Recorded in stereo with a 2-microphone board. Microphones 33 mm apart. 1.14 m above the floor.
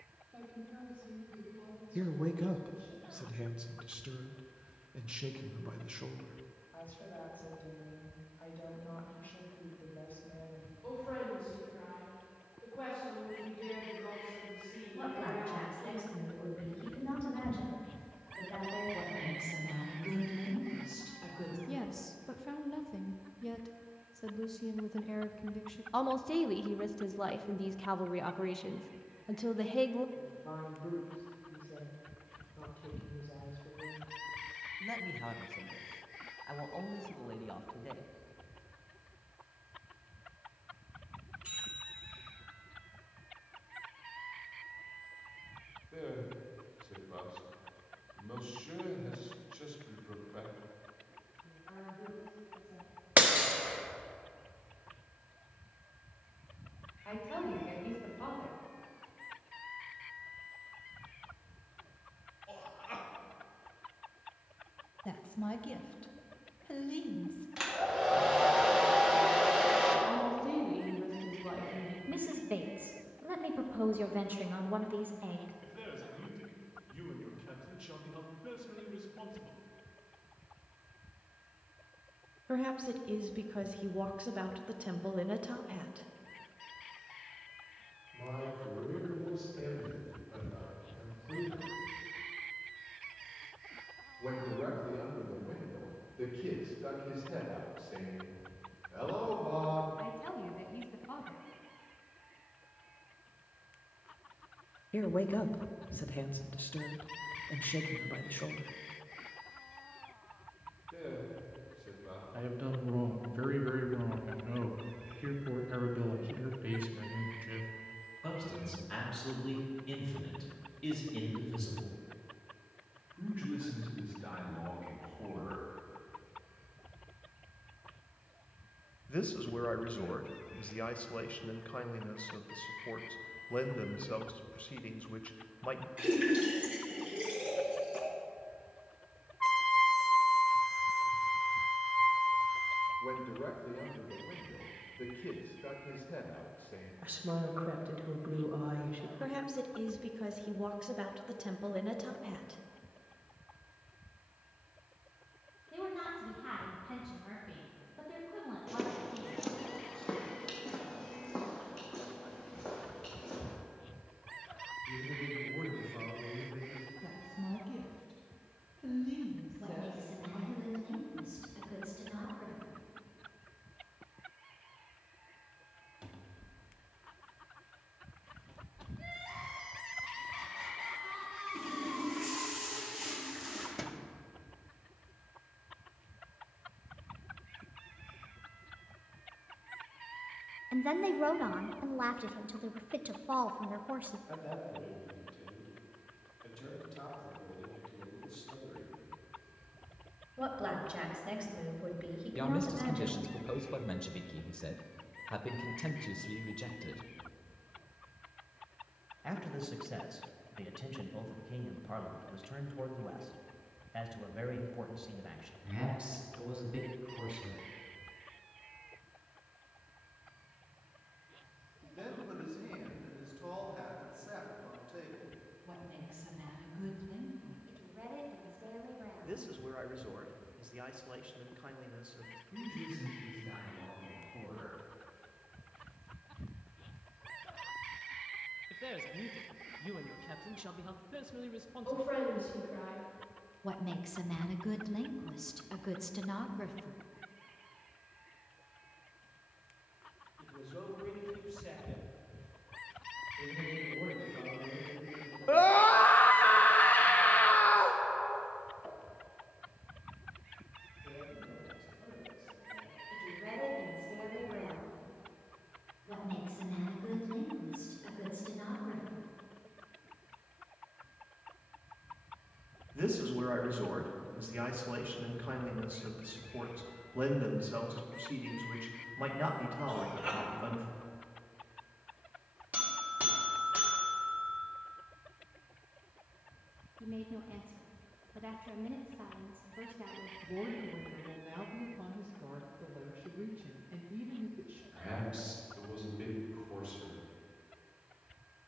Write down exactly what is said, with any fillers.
Here, wake up, said Hansen, disturbed, and shaking her by the shoulder. What kind, Jax exclaimed it would be. He could not imagine. The cafe? What makes a man good linguist? A good Yes, but found nothing, yet, said Lucian with an air of conviction. Almost daily he risked his life in these cavalry operations, until the Hague... Fine brutes, he said, not taking his eyes from me. Let me, however, say this. I will only see the lady off today. There, said Faust. Monsieur has just been brought back. Fine brutes, he said. I tell you that he's the father. That's my gift. Please. Almost daily he risked his life in the... Missus Bates, let me propose your venturing on one of these egg... If there is a meeting, you and your captain shall be held personally responsible. Perhaps it is because he walks about the temple in a top hat. My career was ended, and I am clear. When directly under the window, the kid stuck his head out, saying, Hello, Bob. I tell you that he's the father. Here, wake up, said Hansen, disturbed, and shaking her by the shoulder. There, said Bob. I have done wrong, very, very wrong, I know. Here, poor Arabella, keep your face in your handkerchief. Substance absolutely infinite is indivisible. Scrooge listened to this dialogue in horror. This is where I resort, as the isolation and kindliness of the supports lend themselves to proceedings which might... When directly under the window, the kid stuck his head out, saying... A smile crept into her blue eye as she... Perhaps it is because he walks about the temple in a top hat. They were not to be had in Pension Murphy, but their equivalent wasn't here. Even if they boarded the father, even if... That's my gift. Please. What makes a benevolent linguist a good stenographer? And then they rode on and laughed at him till they were fit to fall from their horses. At that point, he continued, I turned the top of the building into a little stubbery. What Blackjack's next move would be, he The armistice conditions proposed by the Mensheviki, he said, have been contemptuously rejected. After this success, the attention both of the king and the parliament was turned toward the west, as to a very important scene of action. Perhaps it was a bit coarser. He then put his hand in his tall hat and sat upon a table. What makes a man a good linguist? If you read it in his daily round. This is where I resort, is the isolation and kindliness of... Scrooge listened to this dialogue in horror. If there is a meeting, you and your captain shall be held personally responsible. Oh, friends, he cried. What makes a man a good linguist, a good stenographer? It was over in a few seconds. Even if they boarded the father, even if they... If you read it in its daily round. What makes a man a good linguist, a good stenographer? This is where I resort, as the isolation and kindliness of the supports lend themselves to proceedings which might not be tolerated by the unfor... He made no answer, but after a minute's silence, burst out with... Lord de Winter will now be upon his guard that the letter should reach him, and even if it should... Perhaps it was a bit coarser.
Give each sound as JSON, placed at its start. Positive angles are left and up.
{"t": 0.3, "sound": "a woman speaking", "side_deg": -55, "distance_m": 2.5}
{"t": 1.9, "sound": "a man speaking", "side_deg": -30, "distance_m": 0.7}
{"t": 6.7, "sound": "a woman speaking", "side_deg": 70, "distance_m": 2.5}
{"t": 10.8, "sound": "a woman speaking", "side_deg": 25, "distance_m": 4.0}
{"t": 14.9, "sound": "a woman speaking", "side_deg": 40, "distance_m": 4.0}
{"t": 18.9, "sound": "a woman speaking", "side_deg": -20, "distance_m": 4.0}
{"t": 21.7, "sound": "a woman speaking", "side_deg": 10, "distance_m": 0.6}
{"t": 25.9, "sound": "a woman speaking", "side_deg": 10, "distance_m": 0.5}
{"t": 30.1, "sound": "a woman speaking", "side_deg": 75, "distance_m": 1.2}
{"t": 34.8, "sound": "a man speaking", "side_deg": 15, "distance_m": 0.8}
{"t": 41.4, "sound": "a bell", "side_deg": -30, "distance_m": 4.0}
{"t": 45.9, "sound": "a man speaking", "side_deg": -45, "distance_m": 1.6}
{"t": 51.4, "sound": "a woman speaking", "side_deg": 40, "distance_m": 4.5}
{"t": 53.2, "sound": "breaking glass", "side_deg": -70, "distance_m": 1.5}
{"t": 57.0, "sound": "a woman speaking", "side_deg": 60, "distance_m": 2.5}
{"t": 62.5, "sound": "a man speaking", "side_deg": 35, "distance_m": 1.8}
{"t": 65.0, "sound": "a woman speaking", "side_deg": 40, "distance_m": 0.8}
{"t": 67.6, "sound": "a hair dryer", "side_deg": -15, "distance_m": 1.8}
{"t": 70.0, "sound": "a woman speaking", "side_deg": 15, "distance_m": 2.0}
{"t": 72.1, "sound": "a woman speaking", "side_deg": -80, "distance_m": 1.0}
{"t": 75.6, "sound": "a man speaking", "side_deg": -25, "distance_m": 1.9}
{"t": 82.5, "sound": "a woman speaking", "side_deg": -40, "distance_m": 0.8}
{"t": 88.1, "sound": "a man speaking", "side_deg": -5, "distance_m": 4.0}
{"t": 94.2, "sound": "a man speaking", "side_deg": -30, "distance_m": 3.5}
{"t": 100.0, "sound": "a woman speaking", "side_deg": 70, "distance_m": 1.2}
{"t": 104.9, "sound": "a man speaking", "side_deg": 75, "distance_m": 0.7}
{"t": 110.9, "sound": "a man speaking", "side_deg": -20, "distance_m": 3.0}
{"t": 112.3, "sound": "a man speaking", "side_deg": -65, "distance_m": 1.1}
{"t": 118.2, "sound": "a man speaking", "side_deg": 10, "distance_m": 3.0}
{"t": 123.2, "sound": "a man speaking", "side_deg": -55, "distance_m": 2.5}
{"t": 129.1, "sound": "a man speaking", "side_deg": 45, "distance_m": 0.7}
{"t": 136.0, "sound": "a splash", "side_deg": -35, "distance_m": 3.0}
{"t": 139.4, "sound": "a trumpet", "side_deg": 15, "distance_m": 0.9}
{"t": 143.0, "sound": "a man speaking", "side_deg": 85, "distance_m": 1.0}
{"t": 147.0, "sound": "a woman speaking", "side_deg": -70, "distance_m": 1.2}
{"t": 149.2, "sound": "a woman speaking", "side_deg": -25, "distance_m": 0.9}
{"t": 155.7, "sound": "a woman speaking", "side_deg": 0, "distance_m": 1.4}
{"t": 158.7, "sound": "footsteps", "side_deg": -10, "distance_m": 1.2}
{"t": 164.9, "sound": "a man speaking", "side_deg": -75, "distance_m": 2.0}
{"t": 167.0, "sound": "a woman speaking", "side_deg": 5, "distance_m": 1.1}
{"t": 169.6, "sound": "a woman speaking", "side_deg": -55, "distance_m": 4.0}
{"t": 176.0, "sound": "a cupboard door", "side_deg": -35, "distance_m": 0.8}
{"t": 179.0, "sound": "crying", "side_deg": -20, "distance_m": 1.9}
{"t": 181.5, "sound": "a running tap", "side_deg": -10, "distance_m": 3.0}
{"t": 183.8, "sound": "a thud", "side_deg": -5, "distance_m": 0.7}
{"t": 190.7, "sound": "a woman speaking", "side_deg": -60, "distance_m": 0.5}
{"t": 194.3, "sound": "a man speaking", "side_deg": 20, "distance_m": 3.0}
{"t": 200.4, "sound": "a woman speaking", "side_deg": -45, "distance_m": 1.8}
{"t": 202.3, "sound": "a man speaking", "side_deg": 30, "distance_m": 0.8}
{"t": 209.2, "sound": "a man speaking", "side_deg": -20, "distance_m": 1.1}
{"t": 215.6, "sound": "a man speaking", "side_deg": -40, "distance_m": 1.9}
{"t": 221.8, "sound": "a man speaking", "side_deg": -30, "distance_m": 2.5}
{"t": 225.7, "sound": "a woman speaking", "side_deg": -75, "distance_m": 2.5}
{"t": 227.7, "sound": "a woman speaking", "side_deg": -70, "distance_m": 1.9}
{"t": 229.2, "sound": "a man speaking", "side_deg": -45, "distance_m": 1.0}
{"t": 232.5, "sound": "a man speaking", "side_deg": -50, "distance_m": 1.8}
{"t": 238.7, "sound": "a man speaking", "side_deg": -35, "distance_m": 0.6}
{"t": 241.8, "sound": "a woman speaking", "side_deg": 60, "distance_m": 3.5}
{"t": 243.6, "sound": "a woman speaking", "side_deg": 10, "distance_m": 0.8}
{"t": 250.4, "sound": "a man speaking", "side_deg": -5, "distance_m": 2.5}
{"t": 253.4, "sound": "a man speaking", "side_deg": 50, "distance_m": 4.5}
{"t": 255.5, "sound": "a scream", "side_deg": 70, "distance_m": 0.5}
{"t": 258.8, "sound": "a pop", "side_deg": 15, "distance_m": 2.5}
{"t": 261.0, "sound": "a man speaking", "side_deg": 5, "distance_m": 4.5}
{"t": 263.1, "sound": "a woman speaking", "side_deg": -55, "distance_m": 4.0}
{"t": 266.1, "sound": "a woman speaking", "side_deg": 65, "distance_m": 4.5}
{"t": 272.9, "sound": "a man speaking", "side_deg": -70, "distance_m": 1.6}
{"t": 279.9, "sound": "a man speaking", "side_deg": -25, "distance_m": 4.0}
{"t": 282.7, "sound": "a buzzer", "side_deg": -60, "distance_m": 1.9}
{"t": 287.0, "sound": "a woman speaking", "side_deg": -80, "distance_m": 1.0}
{"t": 290.4, "sound": "a woman speaking", "side_deg": -70, "distance_m": 0.9}
{"t": 294.9, "sound": "a man speaking", "side_deg": -35, "distance_m": 3.5}